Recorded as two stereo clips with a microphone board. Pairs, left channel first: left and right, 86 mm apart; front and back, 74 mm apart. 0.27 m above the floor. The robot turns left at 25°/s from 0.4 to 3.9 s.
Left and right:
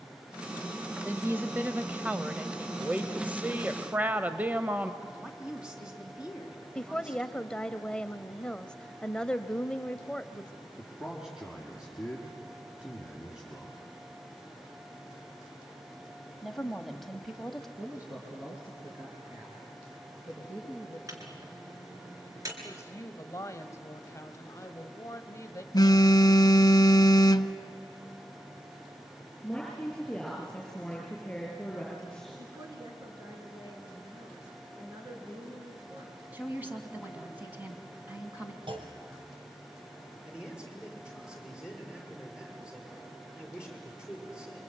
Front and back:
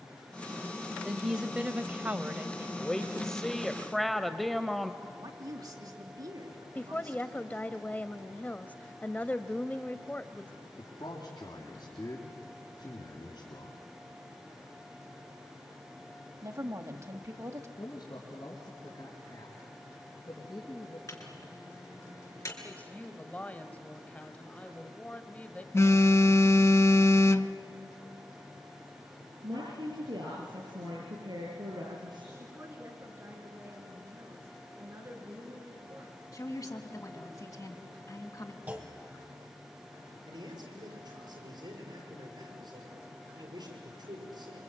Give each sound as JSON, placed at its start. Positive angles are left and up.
{"t": 1.1, "sound": "a woman speaking", "azimuth_deg": -110, "distance_m": 0.9}
{"t": 2.8, "sound": "a woman speaking", "azimuth_deg": -60, "distance_m": 1.0}
{"t": 5.0, "sound": "a woman speaking", "azimuth_deg": -170, "distance_m": 3.0}
{"t": 6.8, "sound": "a woman speaking", "azimuth_deg": 25, "distance_m": 1.0}
{"t": 10.6, "sound": "a man speaking", "azimuth_deg": -10, "distance_m": 3.0}
{"t": 16.4, "sound": "a woman speaking", "azimuth_deg": 175, "distance_m": 1.4}
{"t": 17.8, "sound": "a man speaking", "azimuth_deg": -30, "distance_m": 3.5}
{"t": 21.1, "sound": "a microwave", "azimuth_deg": -45, "distance_m": 3.5}
{"t": 22.6, "sound": "a woman speaking", "azimuth_deg": 55, "distance_m": 1.4}
{"t": 25.7, "sound": "a phone buzzing", "azimuth_deg": 50, "distance_m": 0.6}
{"t": 29.4, "sound": "a woman speaking", "azimuth_deg": 170, "distance_m": 6.5}
{"t": 32.4, "sound": "a woman speaking", "azimuth_deg": -130, "distance_m": 4.0}
{"t": 36.3, "sound": "a woman speaking", "azimuth_deg": -25, "distance_m": 3.0}
{"t": 38.7, "sound": "a clunk", "azimuth_deg": -110, "distance_m": 2.5}
{"t": 40.2, "sound": "a man speaking", "azimuth_deg": -170, "distance_m": 6.0}